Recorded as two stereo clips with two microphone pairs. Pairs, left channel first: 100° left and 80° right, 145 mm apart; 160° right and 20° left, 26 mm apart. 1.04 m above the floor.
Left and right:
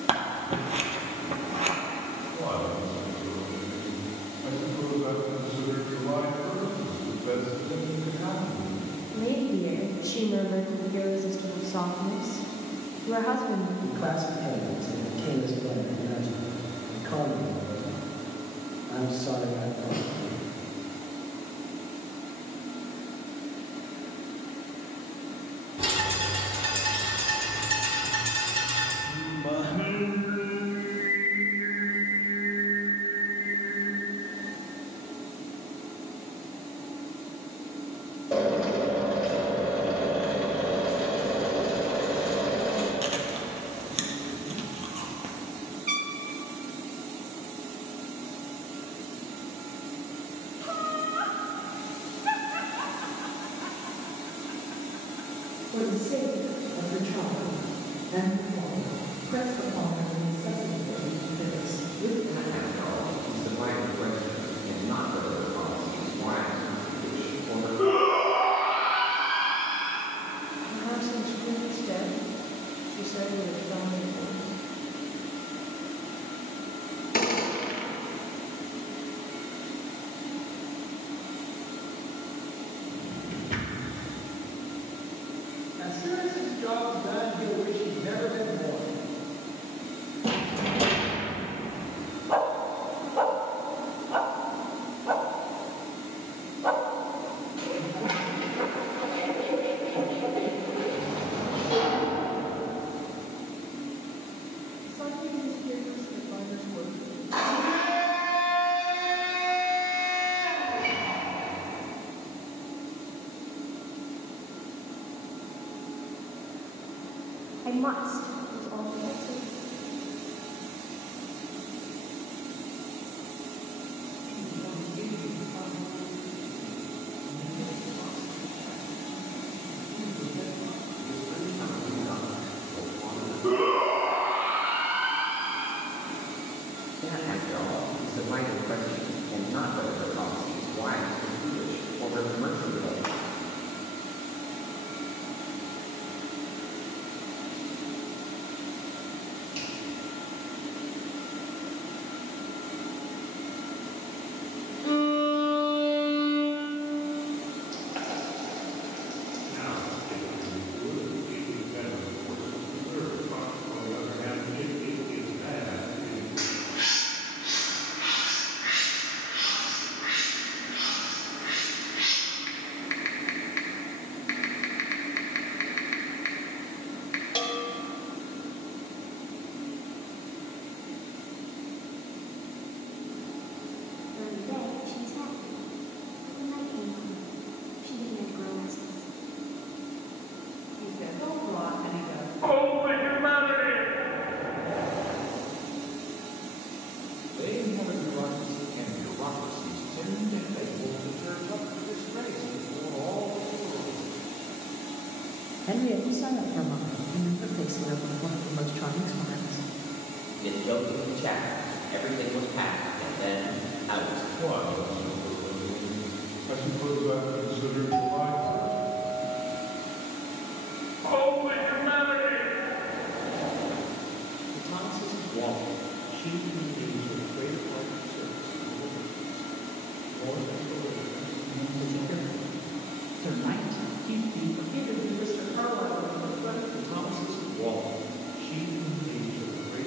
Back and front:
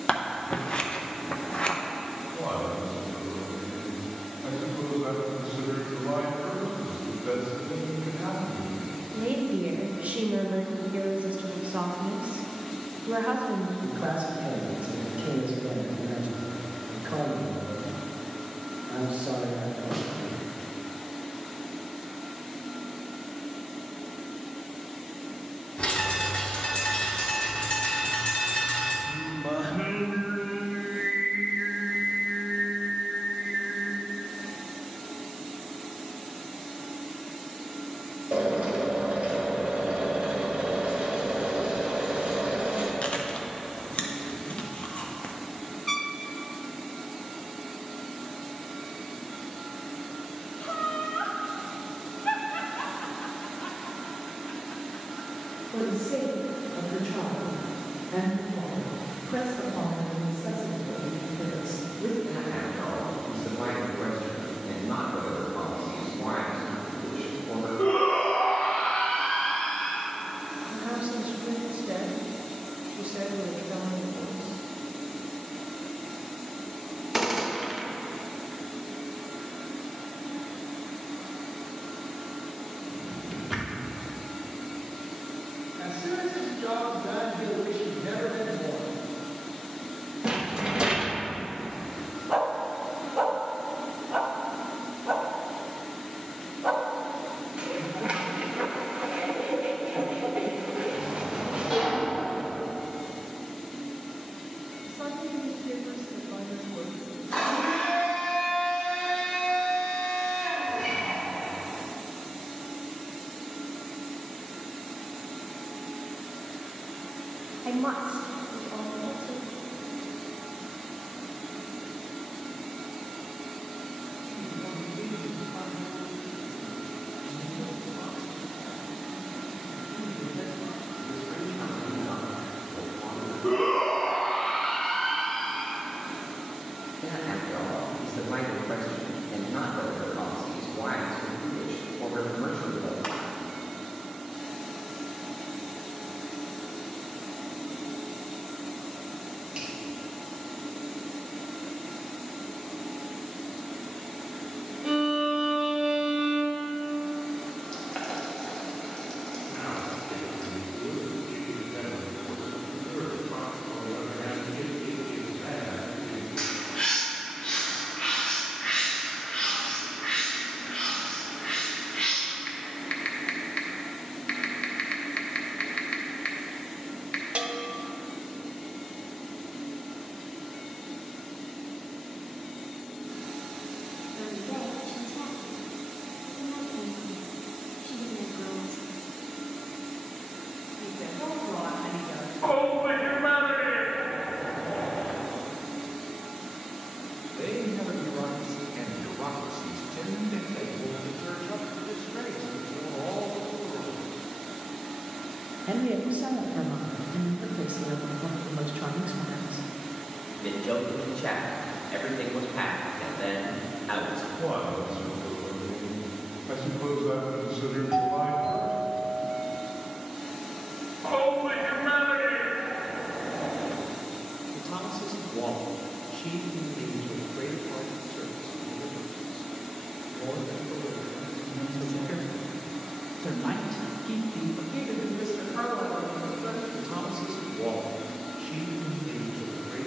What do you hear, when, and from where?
0.1 s scissors: 115° right, 0.6 m
2.3 s a man speaking: 50° right, 2.5 m
9.1 s a woman speaking: 35° left, 0.8 m
13.8 s a man speaking: 5° left, 1.4 m
19.9 s a snare drum: 115° left, 0.6 m
25.8 s a bird: 125° right, 1.1 m
29.1 s singing: 110° left, 0.5 m
38.3 s a drill: 5° left, 1.5 m
43.0 s chewing: 120° right, 0.7 m
45.9 s a trumpet: 80° right, 0.5 m
50.6 s laughter: 145° right, 1.1 m
55.7 s a woman speaking: 105° right, 2 m
62.2 s a man speaking: 105° right, 1.8 m
67.8 s a shout: 170° right, 1.5 m
70.7 s a woman speaking: 30° left, 0.9 m
77.1 s a gunshot: 105° left, 0.6 m
82.9 s a drawer: 70° right, 1.0 m
85.8 s a woman speaking: 5° right, 1.7 m
90.2 s a rattle: 35° right, 1.1 m
92.3 s a dog barking: 15° right, 0.7 m
97.6 s dishes clattering: 25° right, 0.7 m
100.9 s a sliding door: 50° right, 2.5 m
104.8 s a woman speaking: 40° right, 1.7 m
107.3 s a blender: 130° right, 2.5 m
110.7 s a guitar: 80° right, 2.5 m
117.7 s a woman speaking: 10° right, 0.6 m
124.2 s a man speaking: 95° right, 1.9 m
131.0 s a man speaking: 35° right, 2 m
133.4 s a shout: 135° right, 0.6 m
137.0 s a man speaking: 165° left, 0.9 m
143.0 s crushing: 175° left, 1.5 m
149.6 s a finger snap: 30° right, 1.3 m
154.8 s a violin: 60° left, 0.7 m
157.7 s boiling: 105° right, 1.3 m
159.5 s a man speaking: 130° right, 2.5 m
166.4 s a bird: 160° left, 1.3 m
172.5 s typing on a keyboard: 175° left, 0.8 m
177.3 s a bell: 50° left, 0.7 m
184.2 s a woman speaking: 150° right, 1.2 m
190.8 s a woman speaking: 125° left, 0.7 m
192.4 s a shout: 155° right, 1.5 m
197.3 s a man speaking: 45° right, 0.9 m
200.5 s a man speaking: 130° right, 1.1 m
205.7 s a woman speaking: 25° left, 0.6 m
210.4 s a man speaking: 155° left, 1.3 m
214.4 s a man speaking: 40° right, 1.3 m
217.9 s a doorbell: 45° right, 2.5 m
221.0 s a shout: 50° right, 2.5 m
224.5 s a man speaking: 140° left, 0.8 m
231.5 s a woman speaking: 80° right, 0.9 m
234.7 s a woman speaking: 65° right, 2 m
236.7 s a man speaking: 40° right, 1.1 m